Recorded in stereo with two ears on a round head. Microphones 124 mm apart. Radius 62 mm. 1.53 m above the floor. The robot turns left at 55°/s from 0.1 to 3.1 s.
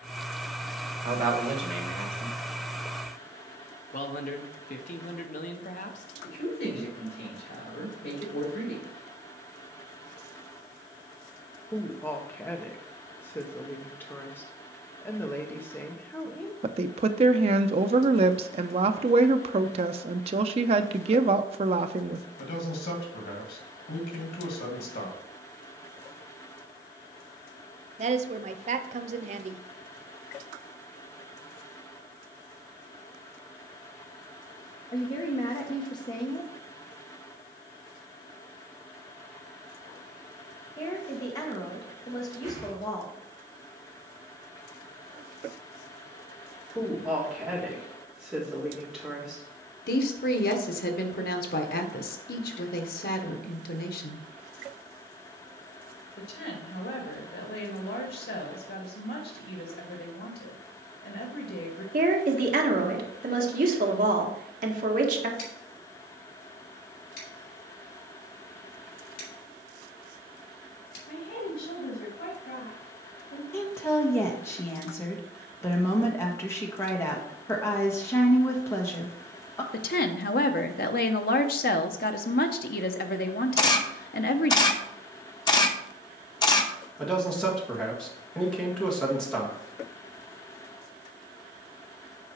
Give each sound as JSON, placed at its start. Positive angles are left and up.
{"t": 1.0, "sound": "a man speaking", "azimuth_deg": -145, "distance_m": 1.5}
{"t": 3.9, "sound": "a man speaking", "side_deg": 55, "distance_m": 1.0}
{"t": 6.2, "sound": "a man speaking", "side_deg": 85, "distance_m": 4.0}
{"t": 11.7, "sound": "a woman speaking", "side_deg": 15, "distance_m": 1.0}
{"t": 16.6, "sound": "a woman speaking", "side_deg": -45, "distance_m": 0.5}
{"t": 22.4, "sound": "a man speaking", "side_deg": 80, "distance_m": 2.5}
{"t": 28.0, "sound": "a woman speaking", "side_deg": -55, "distance_m": 0.7}
{"t": 34.9, "sound": "a woman speaking", "side_deg": 30, "distance_m": 0.8}
{"t": 40.8, "sound": "a woman speaking", "side_deg": 25, "distance_m": 1.7}
{"t": 42.4, "sound": "breathing", "side_deg": -20, "distance_m": 2.5}
{"t": 46.7, "sound": "a woman speaking", "side_deg": -5, "distance_m": 3.5}
{"t": 49.9, "sound": "a woman speaking", "side_deg": 80, "distance_m": 1.1}
{"t": 56.2, "sound": "a woman speaking", "side_deg": 85, "distance_m": 2.5}
{"t": 61.9, "sound": "a woman speaking", "side_deg": -60, "distance_m": 1.5}
{"t": 65.4, "sound": "scissors", "side_deg": 70, "distance_m": 5.0}
{"t": 71.1, "sound": "a woman speaking", "side_deg": 85, "distance_m": 2.5}
{"t": 73.5, "sound": "a woman speaking", "side_deg": 20, "distance_m": 1.4}
{"t": 79.7, "sound": "a woman speaking", "side_deg": 70, "distance_m": 0.8}
{"t": 83.6, "sound": "a camera shutter", "side_deg": 30, "distance_m": 0.8}
{"t": 87.0, "sound": "a man speaking", "side_deg": 5, "distance_m": 1.9}